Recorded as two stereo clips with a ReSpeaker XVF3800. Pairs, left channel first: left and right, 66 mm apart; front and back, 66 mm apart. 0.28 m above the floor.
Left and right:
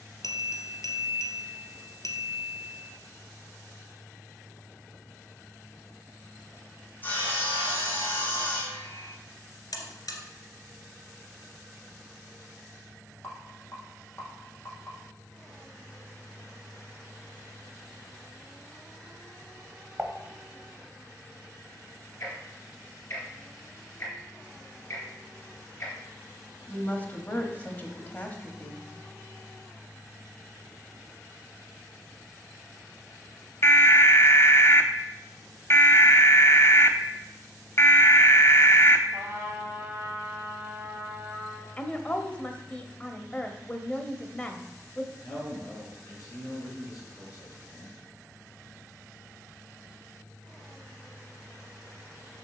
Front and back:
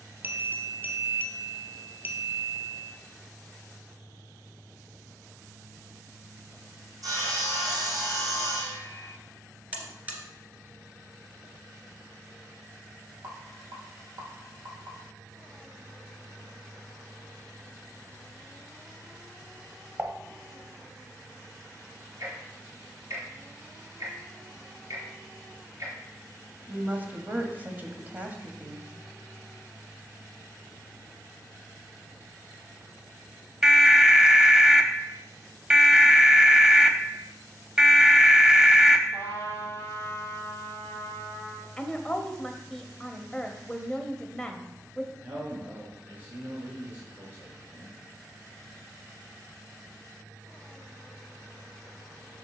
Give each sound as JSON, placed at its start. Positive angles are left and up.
{"t": 0.2, "sound": "a bell", "azimuth_deg": 120, "distance_m": 1.3}
{"t": 7.0, "sound": "sawing", "azimuth_deg": 150, "distance_m": 4.0}
{"t": 9.7, "sound": "a buzzer", "azimuth_deg": 115, "distance_m": 1.7}
{"t": 13.2, "sound": "a rattle", "azimuth_deg": 150, "distance_m": 3.5}
{"t": 20.0, "sound": "dishes clattering", "azimuth_deg": -150, "distance_m": 1.0}
{"t": 22.2, "sound": "ticking", "azimuth_deg": 140, "distance_m": 3.0}
{"t": 26.7, "sound": "a woman speaking", "azimuth_deg": 135, "distance_m": 1.4}
{"t": 33.6, "sound": "an alarm", "azimuth_deg": 105, "distance_m": 0.8}
{"t": 39.1, "sound": "a trumpet", "azimuth_deg": -50, "distance_m": 2.5}
{"t": 41.8, "sound": "a woman speaking", "azimuth_deg": 60, "distance_m": 0.9}
{"t": 45.2, "sound": "a man speaking", "azimuth_deg": 120, "distance_m": 3.5}